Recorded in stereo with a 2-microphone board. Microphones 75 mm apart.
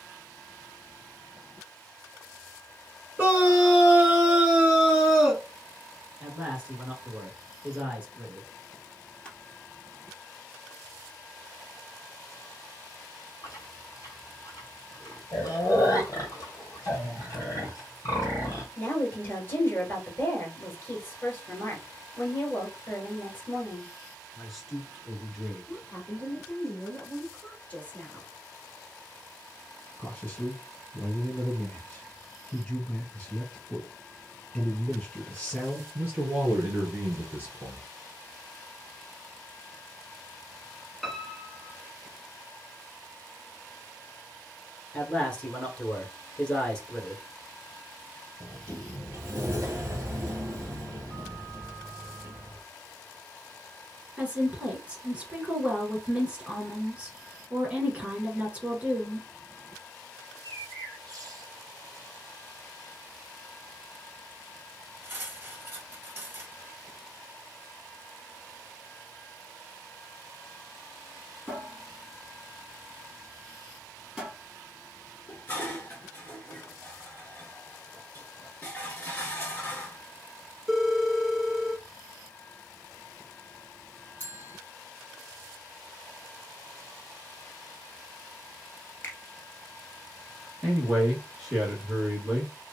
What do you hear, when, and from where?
3.2 s a scream: 20° right (ahead or behind), 1.5 m; by 5.4 s 15° right (ahead or behind), 1.7 m
6.2 s a man speaking: 15° right (ahead or behind), 1.4 m
9.2 s crushing: 10° left (ahead or behind), 1.3 m
13.4 s chewing: 50° left (ahead or behind), 1.2 m
18.8 s a woman speaking: 30° left (ahead or behind), 1.7 m
24.4 s a man speaking: centre (ahead or behind), 1.3 m
25.7 s a woman speaking: 20° left (ahead or behind), 1.5 m
30.0 s a man speaking: 20° left (ahead or behind), 1.6 m
36.0 s a man speaking: 25° right (ahead or behind), 2.0 m
41.0 s a piano: centre (ahead or behind), 1.1 m
44.9 s a man speaking: 15° left (ahead or behind), 1.3 m
48.4 s a sliding door: 40° right (ahead or behind), 1.3 m
54.2 s a woman speaking: 20° right (ahead or behind), 1.1 m
60.2 s a bird: 55° right (ahead or behind), 1.0 m
65.0 s cutlery clinking: 25° right (ahead or behind), 1.2 m
71.5 s a cupboard door: 10° right (ahead or behind), 2.0 m
75.3 s dishes clattering: 25° left (ahead or behind), 1.1 m
80.7 s a phone ringing: 5° right (ahead or behind), 0.7 m
84.2 s a bell: 25° left (ahead or behind), 1.2 m
89.0 s a finger snap: 30° left (ahead or behind), 1.1 m
90.6 s a man speaking: 5° right (ahead or behind), 1.1 m